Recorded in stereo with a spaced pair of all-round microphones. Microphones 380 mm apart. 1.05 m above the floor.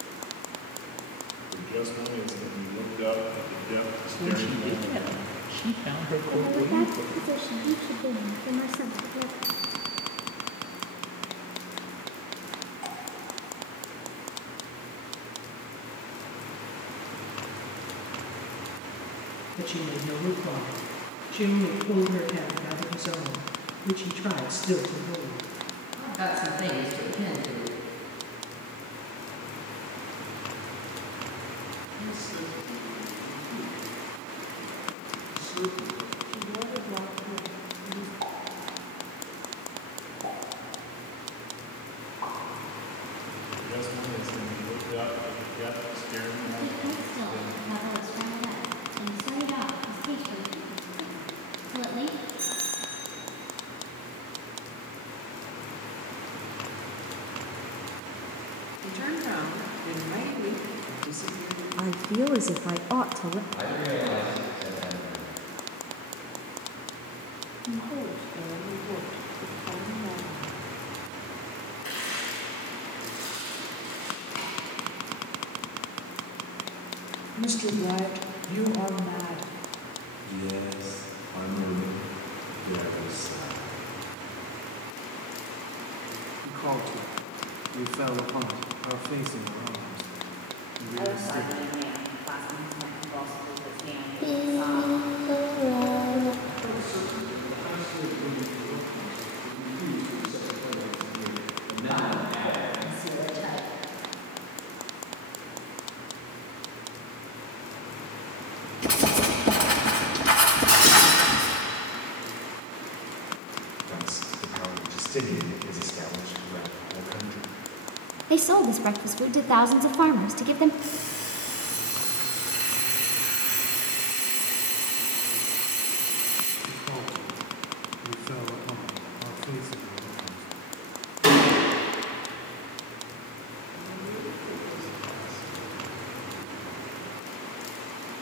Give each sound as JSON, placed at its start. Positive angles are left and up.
{"t": 1.5, "sound": "a man speaking", "side_deg": -70, "distance_m": 3.0}
{"t": 4.2, "sound": "a man speaking", "side_deg": -20, "distance_m": 1.0}
{"t": 6.3, "sound": "a woman speaking", "side_deg": -35, "distance_m": 0.6}
{"t": 9.4, "sound": "a bicycle bell", "side_deg": -70, "distance_m": 4.0}
{"t": 12.8, "sound": "dripping", "side_deg": -60, "distance_m": 4.5}
{"t": 19.5, "sound": "a woman speaking", "side_deg": 25, "distance_m": 5.5}
{"t": 26.0, "sound": "a woman speaking", "side_deg": -15, "distance_m": 5.5}
{"t": 32.0, "sound": "a man speaking", "side_deg": -60, "distance_m": 6.0}
{"t": 36.3, "sound": "a woman speaking", "side_deg": -25, "distance_m": 4.5}
{"t": 38.2, "sound": "a pop", "side_deg": -50, "distance_m": 5.5}
{"t": 43.5, "sound": "a man speaking", "side_deg": 0, "distance_m": 6.0}
{"t": 46.5, "sound": "a woman speaking", "side_deg": -30, "distance_m": 1.8}
{"t": 52.4, "sound": "a bicycle bell", "side_deg": -30, "distance_m": 5.5}
{"t": 58.8, "sound": "a woman speaking", "side_deg": -30, "distance_m": 2.0}
{"t": 61.8, "sound": "a woman speaking", "side_deg": -10, "distance_m": 0.7}
{"t": 63.5, "sound": "a man speaking", "side_deg": -30, "distance_m": 5.5}
{"t": 67.7, "sound": "a woman speaking", "side_deg": -5, "distance_m": 2.5}
{"t": 71.8, "sound": "crushing", "side_deg": -65, "distance_m": 3.0}
{"t": 74.4, "sound": "a snare drum", "side_deg": -55, "distance_m": 6.0}
{"t": 77.4, "sound": "a woman speaking", "side_deg": 25, "distance_m": 2.5}
{"t": 80.2, "sound": "a man speaking", "side_deg": -80, "distance_m": 3.5}
{"t": 86.4, "sound": "a man speaking", "side_deg": -55, "distance_m": 1.7}
{"t": 91.0, "sound": "a woman speaking", "side_deg": 0, "distance_m": 4.5}
{"t": 94.2, "sound": "singing", "side_deg": 15, "distance_m": 0.6}
{"t": 96.4, "sound": "a man speaking", "side_deg": -60, "distance_m": 3.5}
{"t": 101.9, "sound": "a woman speaking", "side_deg": -55, "distance_m": 6.0}
{"t": 108.8, "sound": "writing", "side_deg": -35, "distance_m": 2.0}
{"t": 110.7, "sound": "breaking glass", "side_deg": -45, "distance_m": 4.5}
{"t": 113.9, "sound": "a man speaking", "side_deg": 10, "distance_m": 3.5}
{"t": 118.3, "sound": "a woman speaking", "side_deg": -50, "distance_m": 0.6}
{"t": 120.8, "sound": "an alarm clock", "side_deg": -65, "distance_m": 1.4}
{"t": 126.7, "sound": "a man speaking", "side_deg": 20, "distance_m": 2.5}
{"t": 131.2, "sound": "a door slam", "side_deg": -35, "distance_m": 4.0}
{"t": 133.7, "sound": "a woman speaking", "side_deg": -70, "distance_m": 3.5}